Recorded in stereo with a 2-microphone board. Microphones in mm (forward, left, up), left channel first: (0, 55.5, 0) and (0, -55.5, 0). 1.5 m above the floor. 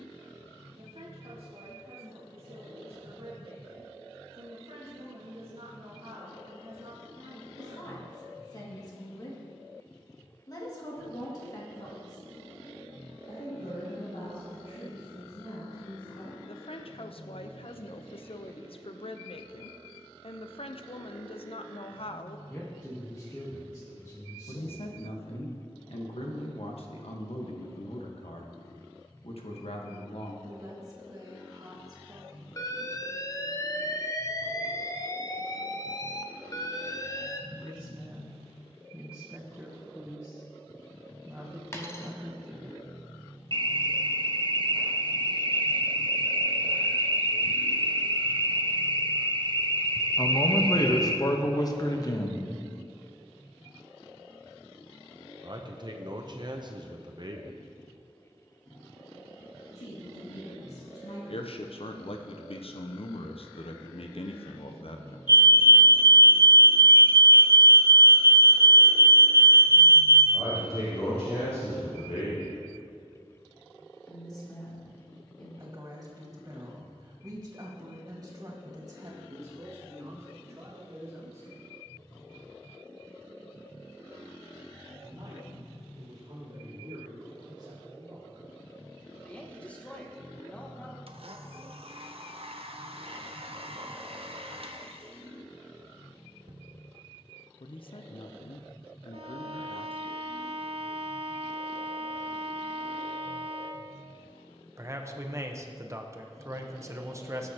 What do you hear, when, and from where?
0.7 s a woman speaking: 60° right (ahead or behind), 1.8 m
7.6 s a woman speaking: 35° left (ahead or behind), 2 m
13.3 s a woman speaking: 75° left (ahead or behind), 3 m
16.4 s a woman speaking: 55° left (ahead or behind), 0.6 m
22.5 s a man speaking: 15° left (ahead or behind), 3 m
24.5 s a man speaking: 60° left (ahead or behind), 1.3 m
30.4 s a woman speaking: 30° right (ahead or behind), 1.3 m
32.6 s an alarm: 30° left (ahead or behind), 0.6 m
37.5 s a woman speaking: 10° right (ahead or behind), 1.0 m
41.7 s a dropped coin: 25° left (ahead or behind), 1.0 m
43.5 s an alarm: 45° right (ahead or behind), 0.6 m
50.2 s a man speaking: 35° left (ahead or behind), 1.0 m
55.4 s a man speaking: 40° right (ahead or behind), 0.6 m
59.8 s a woman speaking: 80° left, 2.5 m
61.3 s a man speaking: 60° left (ahead or behind), 0.6 m
65.3 s a fire alarm: 40° left (ahead or behind), 1.6 m
70.3 s a man speaking: 80° left, 4 m
74.1 s a woman speaking: 35° left (ahead or behind), 3.5 m
75.6 s a woman speaking: 30° right (ahead or behind), 1.7 m
79.3 s a man speaking: 25° right (ahead or behind), 3.5 m
85.0 s a man speaking: 45° right (ahead or behind), 3.5 m
89.2 s a woman speaking: 10° left (ahead or behind), 1.4 m
91.1 s a blender: 60° right (ahead or behind), 0.6 m
97.6 s a man speaking: 50° left (ahead or behind), 0.5 m
99.1 s a violin: 65° right (ahead or behind), 0.8 m
104.8 s a man speaking: 25° right (ahead or behind), 0.9 m